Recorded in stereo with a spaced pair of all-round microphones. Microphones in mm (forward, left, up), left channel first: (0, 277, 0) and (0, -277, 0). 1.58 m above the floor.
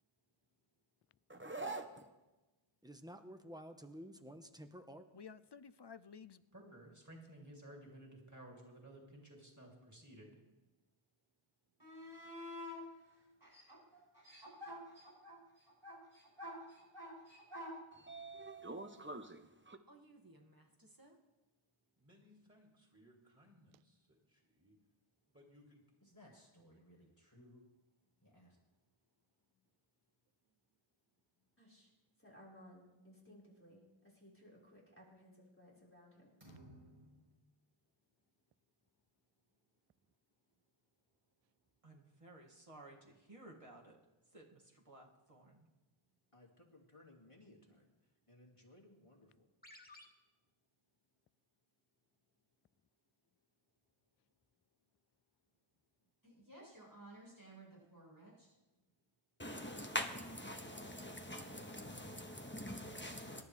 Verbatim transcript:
It is not worthwhile to lose one's temper or... We are thirty-five leagues... Parker, strengthening his argumentative powers with another pinch of snuff, proceeded. Doors closing. Are you the young master, sir? Many thanks for your kindness, said she. But you can... Is that story really true? He asked. Hush, said Armand instinctively as he threw a quick, apprehensive glance around him. I'm very sorry to hear about it, said Mister Blackthorne. I've took him turning many a time and enjoyed it wonderful. Yes, Your Honor, stammered the poor wretch.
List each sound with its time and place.
1.3 s a zipper: 20° right (ahead or behind), 0.9 m
2.8 s a man speaking: 5° right (ahead or behind), 1.0 m
5.1 s a man speaking: 50° left (ahead or behind), 0.5 m
6.5 s a man speaking: 30° right (ahead or behind), 2.5 m
11.8 s a shout: 45° right (ahead or behind), 7 m
17.9 s a sliding door: 20° right (ahead or behind), 0.7 m
19.9 s a woman speaking: 40° right (ahead or behind), 1.9 m
22.0 s a man speaking: 25° right (ahead or behind), 2 m
26.0 s a man speaking: 35° left (ahead or behind), 7.5 m
31.6 s a woman speaking: 20° left (ahead or behind), 4.5 m
36.4 s a thud: 75° right (ahead or behind), 6.5 m
41.8 s a woman speaking: 75° right (ahead or behind), 2 m
46.3 s a man speaking: 70° left (ahead or behind), 2.5 m
49.6 s a ringtone: 15° left (ahead or behind), 1.5 m
56.2 s a woman speaking: 40° right (ahead or behind), 8 m
59.4 s ticking: 20° left (ahead or behind), 1.0 m